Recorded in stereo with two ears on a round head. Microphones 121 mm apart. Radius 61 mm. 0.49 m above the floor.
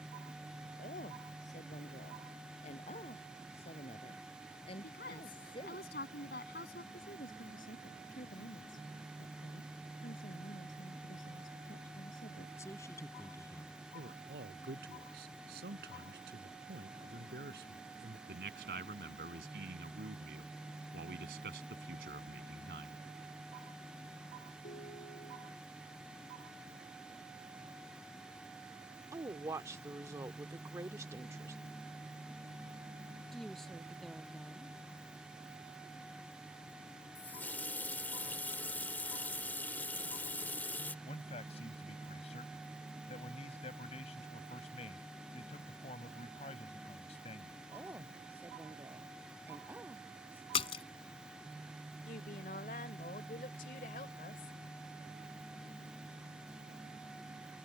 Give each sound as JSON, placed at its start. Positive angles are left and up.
{"t": 0.8, "sound": "a woman speaking", "side_deg": 55}
{"t": 4.8, "sound": "a woman speaking", "side_deg": 75}
{"t": 6.9, "sound": "a woman speaking", "side_deg": 65}
{"t": 12.6, "sound": "a man speaking", "side_deg": 20}
{"t": 13.9, "sound": "a man speaking", "side_deg": -75}
{"t": 18.3, "sound": "a man speaking", "side_deg": -75}
{"t": 24.6, "sound": "a ringtone", "side_deg": 65}
{"t": 29.1, "sound": "a woman speaking", "side_deg": -20}
{"t": 33.3, "sound": "a woman speaking", "side_deg": 5}
{"t": 37.1, "sound": "a running tap", "side_deg": 10}
{"t": 41.0, "sound": "a man speaking", "side_deg": 45}
{"t": 47.7, "sound": "a woman speaking", "side_deg": -15}
{"t": 50.5, "sound": "a splash", "side_deg": 40}
{"t": 52.0, "sound": "a woman speaking", "side_deg": 60}